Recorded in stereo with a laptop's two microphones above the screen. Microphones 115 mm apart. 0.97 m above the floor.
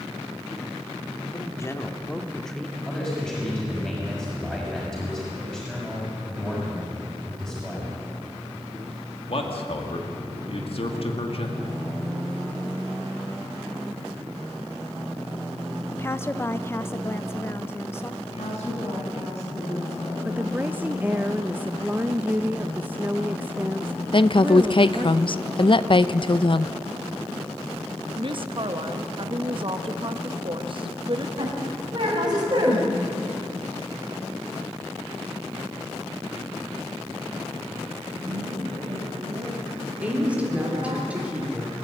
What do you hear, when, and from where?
1.3 s a man speaking: 30° left (ahead or behind), 2 m; by 2.8 s centre (ahead or behind), 2 m
2.9 s a man speaking: 5° left (ahead or behind), 6.5 m
9.3 s a man speaking: 55° left (ahead or behind), 2 m
15.9 s a woman speaking: 20° left (ahead or behind), 0.9 m
18.2 s a woman speaking: 65° left (ahead or behind), 9.5 m
20.2 s a woman speaking: 15° right (ahead or behind), 0.7 m
24.1 s a woman speaking: 45° left (ahead or behind), 0.6 m
28.2 s a woman speaking: 50° right (ahead or behind), 1.2 m
31.4 s a woman speaking: 40° right (ahead or behind), 5.5 m
38.1 s a woman speaking: 50° right (ahead or behind), 5 m
40.0 s a woman speaking: 10° right (ahead or behind), 3.5 m